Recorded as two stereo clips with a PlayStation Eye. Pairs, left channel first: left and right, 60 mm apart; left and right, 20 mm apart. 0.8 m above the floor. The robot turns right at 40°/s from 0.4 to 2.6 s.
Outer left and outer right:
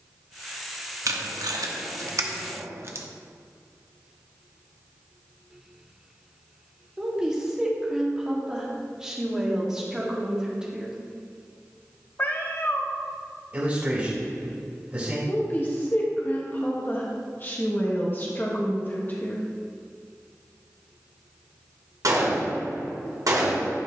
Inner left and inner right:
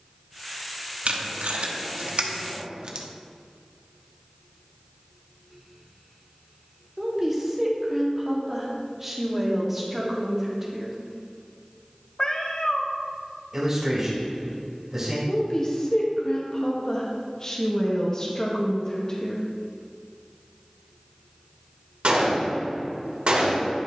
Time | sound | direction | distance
1.1 | tape being pulled | 65° right (ahead or behind) | 0.8 m
7.0 | a woman speaking | 10° right (ahead or behind) | 1.4 m
12.2 | a cat meowing | 35° left (ahead or behind) | 0.8 m
13.5 | a man speaking | 30° right (ahead or behind) | 2.5 m
15.3 | a woman speaking | 30° left (ahead or behind) | 1.0 m
22.0 | a gunshot | 70° right (ahead or behind) | 1.5 m